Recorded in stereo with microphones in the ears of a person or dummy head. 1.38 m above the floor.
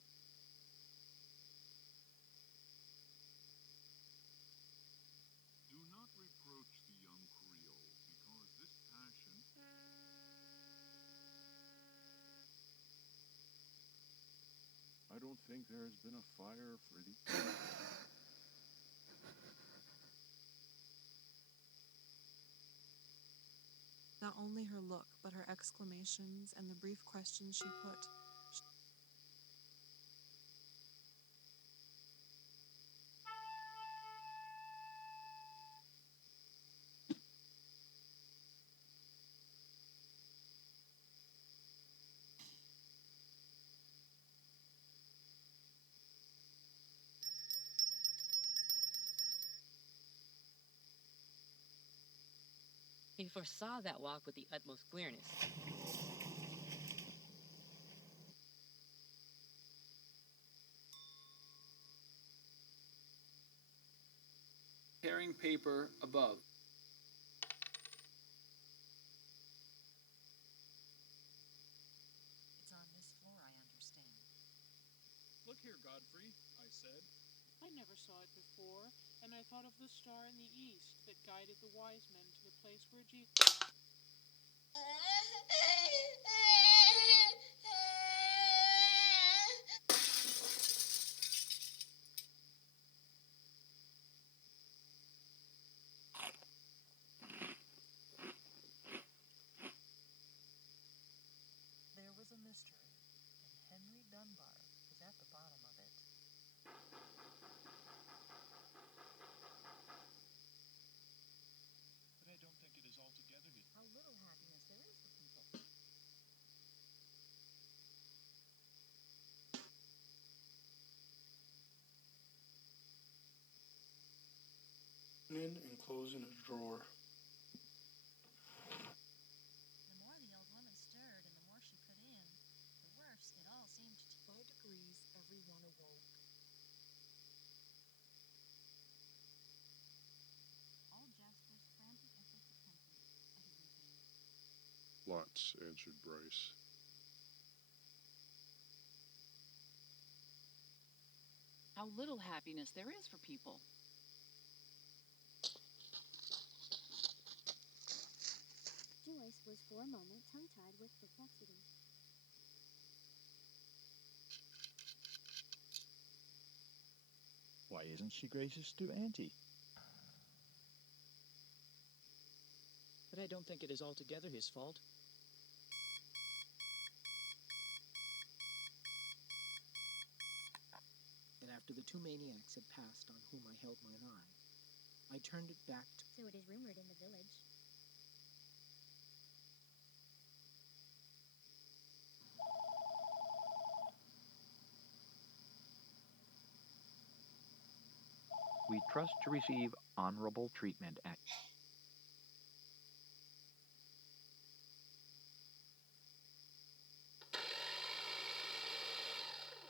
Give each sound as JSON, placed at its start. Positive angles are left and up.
{"t": 5.6, "sound": "a man speaking", "side_deg": 5}
{"t": 9.6, "sound": "a trumpet", "side_deg": -70}
{"t": 15.1, "sound": "a man speaking", "side_deg": -10}
{"t": 17.3, "sound": "breathing", "side_deg": -70}
{"t": 24.2, "sound": "a woman speaking", "side_deg": -70}
{"t": 27.6, "sound": "dishes clattering", "side_deg": 30}
{"t": 33.2, "sound": "a flute", "side_deg": 10}
{"t": 37.1, "sound": "a whoosh", "side_deg": 65}
{"t": 42.4, "sound": "a gunshot", "side_deg": -45}
{"t": 47.2, "sound": "a bell", "side_deg": -30}
{"t": 53.2, "sound": "a man speaking", "side_deg": -5}
{"t": 55.1, "sound": "a sliding door", "side_deg": -20}
{"t": 60.9, "sound": "a clink", "side_deg": -70}
{"t": 65.0, "sound": "tearing paper", "side_deg": -65}
{"t": 67.4, "sound": "a dropped coin", "side_deg": 15}
{"t": 72.6, "sound": "a woman speaking", "side_deg": -85}
{"t": 75.5, "sound": "a man speaking", "side_deg": 65}
{"t": 77.6, "sound": "a woman speaking", "side_deg": 40}
{"t": 83.4, "sound": "crushing", "side_deg": 0}
{"t": 84.8, "sound": "a baby crying", "side_deg": 35}
{"t": 89.9, "sound": "breaking glass", "side_deg": 60}
{"t": 96.1, "sound": "chewing", "side_deg": -10}
{"t": 101.9, "sound": "a woman speaking", "side_deg": -10}
{"t": 106.7, "sound": "knocking", "side_deg": -5}
{"t": 112.2, "sound": "a man speaking", "side_deg": -40}
{"t": 113.7, "sound": "a woman speaking", "side_deg": -60}
{"t": 115.5, "sound": "a snare drum", "side_deg": 50}
{"t": 119.5, "sound": "a snare drum", "side_deg": -70}
{"t": 125.3, "sound": "a drawer", "side_deg": 10}
{"t": 129.9, "sound": "a woman speaking", "side_deg": -85}
{"t": 134.3, "sound": "a woman speaking", "side_deg": 80}
{"t": 140.9, "sound": "a woman speaking", "side_deg": -85}
{"t": 145.1, "sound": "a man speaking", "side_deg": -45}
{"t": 151.8, "sound": "a woman speaking", "side_deg": 5}
{"t": 155.4, "sound": "running footsteps", "side_deg": 0}
{"t": 159.0, "sound": "a woman speaking", "side_deg": 50}
{"t": 164.3, "sound": "breathing", "side_deg": -70}
{"t": 167.7, "sound": "a man speaking", "side_deg": -35}
{"t": 169.8, "sound": "an explosion", "side_deg": 85}
{"t": 173.1, "sound": "a man speaking", "side_deg": 20}
{"t": 175.7, "sound": "an alarm clock", "side_deg": -10}
{"t": 181.4, "sound": "a man speaking", "side_deg": -75}
{"t": 186.1, "sound": "a woman speaking", "side_deg": 65}
{"t": 192.2, "sound": "a phone ringing", "side_deg": 60}
{"t": 198.7, "sound": "a man speaking", "side_deg": -5}
{"t": 201.3, "sound": "a sneeze", "side_deg": -30}
{"t": 207.2, "sound": "a blender", "side_deg": 0}